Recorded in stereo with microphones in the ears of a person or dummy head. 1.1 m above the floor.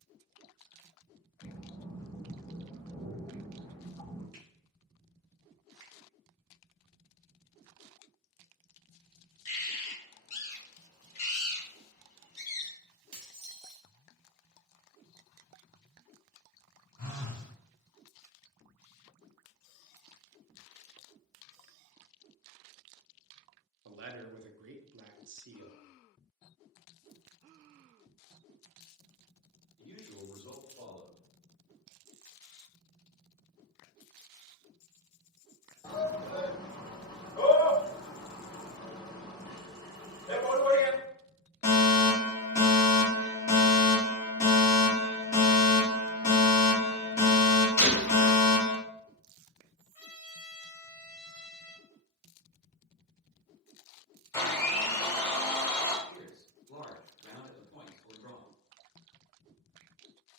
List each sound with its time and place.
1.4 s breathing: 35° left (ahead or behind), 1.3 m
4.3 s a finger snap: 50° right (ahead or behind), 1.1 m
5.8 s a finger snap: 65° right (ahead or behind), 0.7 m
9.4 s a bird: 30° left (ahead or behind), 0.7 m
13.1 s dishes clattering: 25° right (ahead or behind), 0.7 m
17.0 s a phone buzzing: 40° left (ahead or behind), 0.7 m
23.9 s a man speaking: 65° right (ahead or behind), 0.5 m
29.8 s a man speaking: 55° left (ahead or behind), 1.4 m
35.8 s a shout: 20° left (ahead or behind), 0.7 m
41.6 s a fire alarm: 35° left (ahead or behind), 1.2 m
47.8 s a gunshot: 10° left (ahead or behind), 0.8 m
49.9 s a trumpet: 40° left (ahead or behind), 0.9 m
54.3 s a blender: 15° left (ahead or behind), 0.9 m
56.1 s a man speaking: 55° left (ahead or behind), 1.5 m